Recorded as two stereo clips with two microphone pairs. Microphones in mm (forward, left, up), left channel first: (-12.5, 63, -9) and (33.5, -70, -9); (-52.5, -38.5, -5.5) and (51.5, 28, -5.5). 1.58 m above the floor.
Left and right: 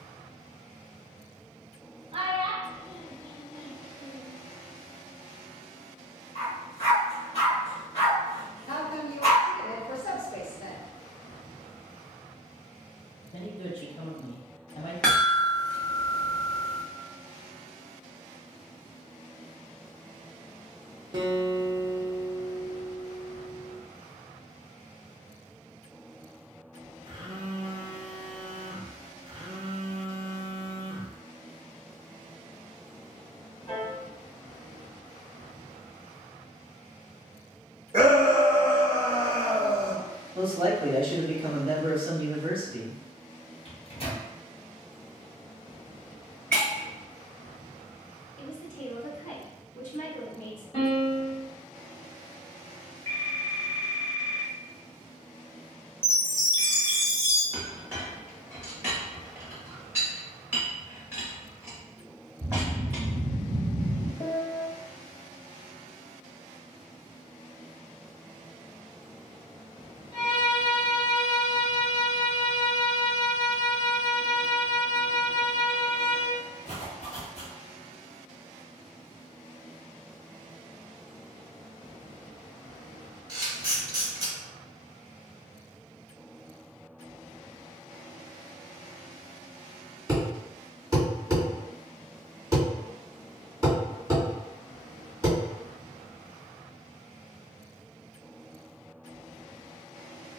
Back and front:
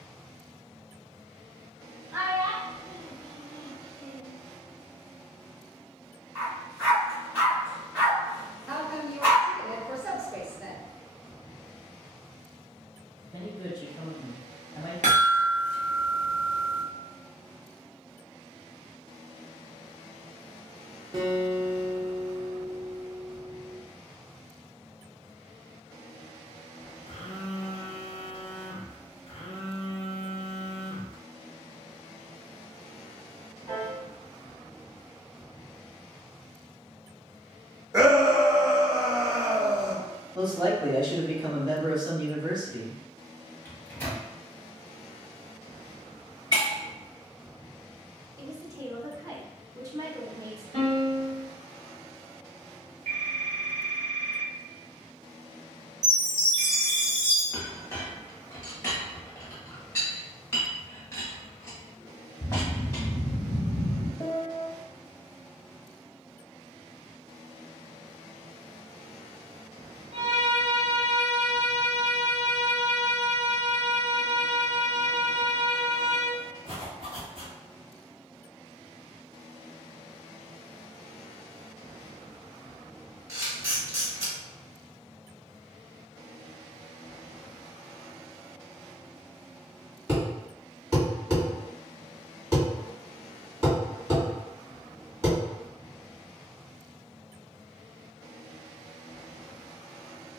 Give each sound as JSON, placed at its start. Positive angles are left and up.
{"t": 2.1, "sound": "a child speaking", "azimuth_deg": -35, "distance_m": 0.7}
{"t": 6.3, "sound": "a dog barking", "azimuth_deg": 100, "distance_m": 1.7}
{"t": 8.7, "sound": "a woman speaking", "azimuth_deg": 115, "distance_m": 1.3}
{"t": 13.2, "sound": "a man speaking", "azimuth_deg": 135, "distance_m": 0.7}
{"t": 15.0, "sound": "a chime", "azimuth_deg": 25, "distance_m": 0.8}
{"t": 21.1, "sound": "a guitar", "azimuth_deg": -20, "distance_m": 0.7}
{"t": 27.1, "sound": "a phone buzzing", "azimuth_deg": -120, "distance_m": 0.5}
{"t": 33.7, "sound": "a piano", "azimuth_deg": 85, "distance_m": 1.8}
{"t": 37.9, "sound": "a shout", "azimuth_deg": -25, "distance_m": 1.0}
{"t": 40.4, "sound": "a man speaking", "azimuth_deg": -20, "distance_m": 1.1}
{"t": 43.6, "sound": "a microwave", "azimuth_deg": 145, "distance_m": 0.7}
{"t": 46.5, "sound": "breaking glass", "azimuth_deg": 35, "distance_m": 1.6}
{"t": 48.4, "sound": "a woman speaking", "azimuth_deg": 90, "distance_m": 0.8}
{"t": 50.7, "sound": "a piano", "azimuth_deg": 70, "distance_m": 1.5}
{"t": 53.0, "sound": "a phone ringing", "azimuth_deg": 35, "distance_m": 2.0}
{"t": 56.0, "sound": "a chime", "azimuth_deg": -25, "distance_m": 1.9}
{"t": 57.5, "sound": "a clink", "azimuth_deg": -120, "distance_m": 0.9}
{"t": 62.4, "sound": "a whoosh", "azimuth_deg": -120, "distance_m": 0.6}
{"t": 64.2, "sound": "a piano", "azimuth_deg": 160, "distance_m": 0.6}
{"t": 70.1, "sound": "a violin", "azimuth_deg": 55, "distance_m": 0.9}
{"t": 76.7, "sound": "a zipper", "azimuth_deg": 70, "distance_m": 0.9}
{"t": 83.3, "sound": "a camera shutter", "azimuth_deg": -20, "distance_m": 1.8}
{"t": 90.1, "sound": "a thud", "azimuth_deg": -20, "distance_m": 1.8}